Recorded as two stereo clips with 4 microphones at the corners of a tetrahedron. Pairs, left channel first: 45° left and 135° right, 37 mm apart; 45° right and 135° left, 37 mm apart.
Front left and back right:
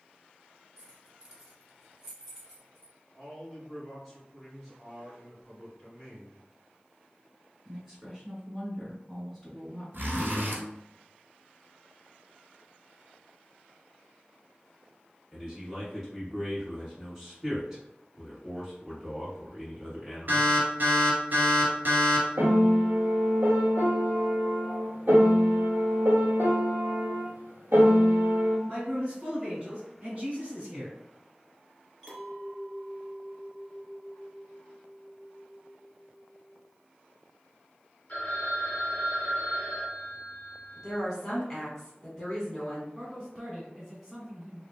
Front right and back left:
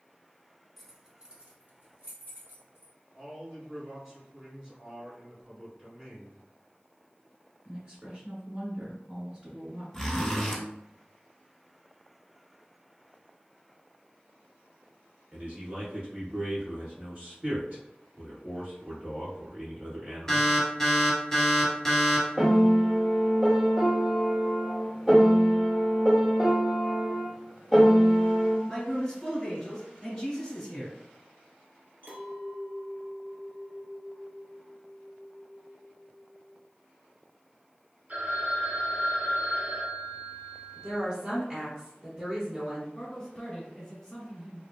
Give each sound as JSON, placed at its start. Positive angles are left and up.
{"t": 0.8, "sound": "keys jangling", "azimuth_deg": -125, "distance_m": 0.8}
{"t": 3.1, "sound": "a man speaking", "azimuth_deg": 120, "distance_m": 1.6}
{"t": 7.7, "sound": "a woman speaking", "azimuth_deg": 135, "distance_m": 1.5}
{"t": 9.9, "sound": "a zipper", "azimuth_deg": -125, "distance_m": 0.9}
{"t": 15.3, "sound": "a man speaking", "azimuth_deg": 145, "distance_m": 1.5}
{"t": 20.3, "sound": "an alarm", "azimuth_deg": -125, "distance_m": 1.2}
{"t": 22.4, "sound": "a piano", "azimuth_deg": -145, "distance_m": 1.1}
{"t": 28.7, "sound": "a man speaking", "azimuth_deg": -130, "distance_m": 1.7}
{"t": 32.0, "sound": "a clink", "azimuth_deg": 135, "distance_m": 1.3}
{"t": 38.1, "sound": "a phone ringing", "azimuth_deg": 95, "distance_m": 1.6}
{"t": 40.8, "sound": "a woman speaking", "azimuth_deg": 125, "distance_m": 1.1}
{"t": 43.0, "sound": "a man speaking", "azimuth_deg": -85, "distance_m": 1.8}